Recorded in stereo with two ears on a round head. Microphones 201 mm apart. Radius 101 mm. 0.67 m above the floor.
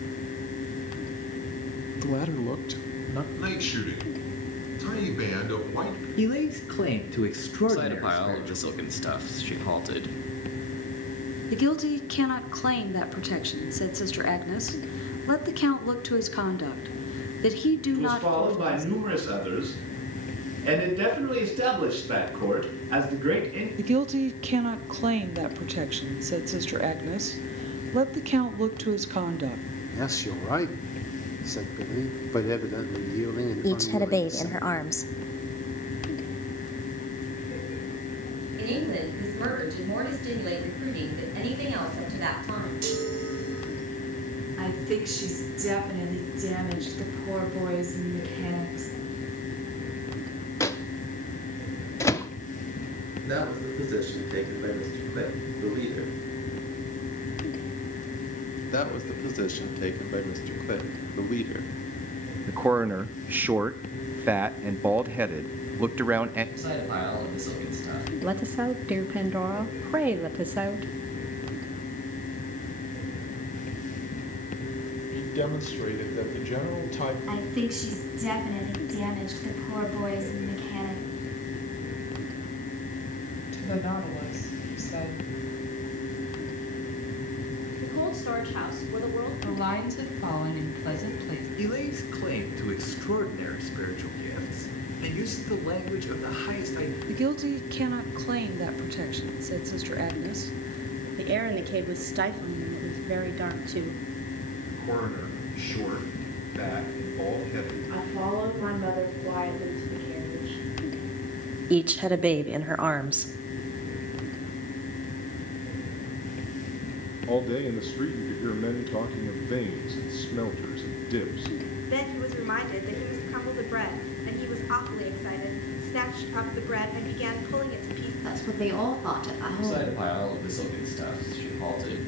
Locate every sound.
2.0 s a man speaking: 40° left (ahead or behind), 0.7 m; by 3.2 s 5° left (ahead or behind), 1.1 m
3.4 s a man speaking: 85° left, 5.5 m
6.2 s a man speaking: 55° left (ahead or behind), 1.4 m
7.7 s a man speaking: 60° left (ahead or behind), 1.6 m
11.5 s a woman speaking: 65° left (ahead or behind), 1.4 m
17.9 s a man speaking: 25° right (ahead or behind), 8 m
23.8 s a woman speaking: 30° right (ahead or behind), 1.0 m
29.9 s a man speaking: 15° left (ahead or behind), 1.2 m
33.6 s a woman speaking: 15° left (ahead or behind), 0.6 m
38.6 s a woman speaking: 50° right (ahead or behind), 4.5 m
42.8 s a chime: 45° right (ahead or behind), 3.5 m
44.6 s a woman speaking: centre (ahead or behind), 7.5 m
50.6 s a microwave: 15° left (ahead or behind), 0.7 m
53.3 s a man speaking: 45° right (ahead or behind), 9.5 m
58.7 s a man speaking: 40° left (ahead or behind), 1.2 m
62.5 s a man speaking: 10° right (ahead or behind), 0.7 m
66.5 s a man speaking: 45° right (ahead or behind), 6 m
68.2 s a woman speaking: 10° right (ahead or behind), 1.1 m
75.1 s a man speaking: 35° left (ahead or behind), 2.5 m
77.3 s a woman speaking: centre (ahead or behind), 7 m
83.5 s a woman speaking: 30° left (ahead or behind), 5 m
87.8 s a woman speaking: 65° left (ahead or behind), 1.4 m
89.4 s a woman speaking: 50° left (ahead or behind), 4 m
91.6 s a man speaking: 65° left (ahead or behind), 3 m
97.1 s a woman speaking: 45° right (ahead or behind), 1.1 m
101.2 s a woman speaking: 50° right (ahead or behind), 1.0 m
104.7 s a man speaking: 50° left (ahead or behind), 8 m
107.9 s a woman speaking: 25° right (ahead or behind), 9.5 m
111.7 s a woman speaking: 5° right (ahead or behind), 1.0 m
117.3 s a man speaking: 25° left (ahead or behind), 1.1 m
121.9 s a woman speaking: 55° left (ahead or behind), 2.5 m
128.2 s a woman speaking: 5° right (ahead or behind), 6.5 m
129.6 s a man speaking: 25° left (ahead or behind), 3.5 m